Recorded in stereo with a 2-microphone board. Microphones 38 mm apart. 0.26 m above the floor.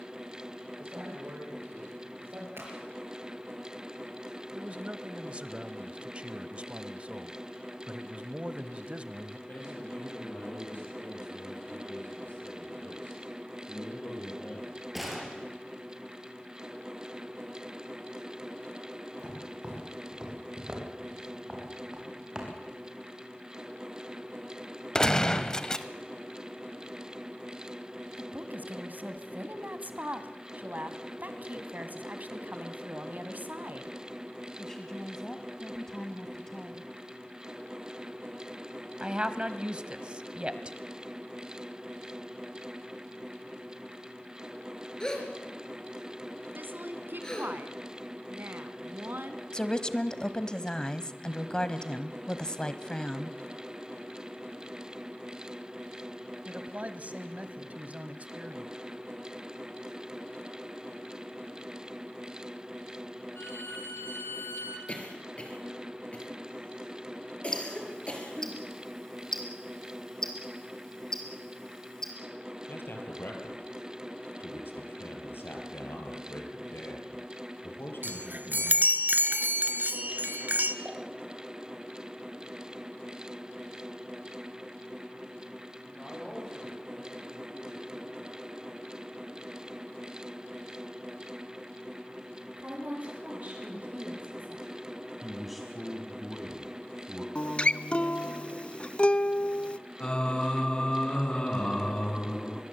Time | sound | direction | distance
0.8 | a man speaking | 70° right (ahead or behind) | 8 m
2.6 | a crack | 70° right (ahead or behind) | 5.5 m
4.5 | a man speaking | 30° right (ahead or behind) | 1.0 m
9.5 | a man speaking | 45° left (ahead or behind) | 8 m
14.9 | a gunshot | centre (ahead or behind) | 4.5 m
19.2 | footsteps | 25° right (ahead or behind) | 8 m
24.9 | a gunshot | 20° left (ahead or behind) | 0.8 m
28.2 | a woman speaking | 45° right (ahead or behind) | 2.0 m
34.6 | a woman speaking | 15° left (ahead or behind) | 1.6 m
39.0 | a woman speaking | 25° right (ahead or behind) | 1.2 m
45.0 | a gasp | 20° left (ahead or behind) | 4 m
46.5 | a woman speaking | 60° right (ahead or behind) | 2.0 m
49.5 | a woman speaking | 20° left (ahead or behind) | 1.1 m
56.5 | a man speaking | 40° right (ahead or behind) | 1.6 m
63.4 | a violin | 85° left | 3.5 m
64.9 | a cough | 30° left (ahead or behind) | 5 m
67.5 | ticking | 15° left (ahead or behind) | 3.5 m
72.7 | a man speaking | 70° left (ahead or behind) | 4.5 m
78.0 | a chime | 50° right (ahead or behind) | 1.0 m
80.8 | a pop | 55° right (ahead or behind) | 5.5 m
85.8 | a man speaking | 20° left (ahead or behind) | 9 m
92.6 | a woman speaking | 40° right (ahead or behind) | 9 m
95.2 | a man speaking | centre (ahead or behind) | 2.5 m
97.3 | a guitar | 30° left (ahead or behind) | 0.5 m
100.0 | singing | 25° left (ahead or behind) | 1.1 m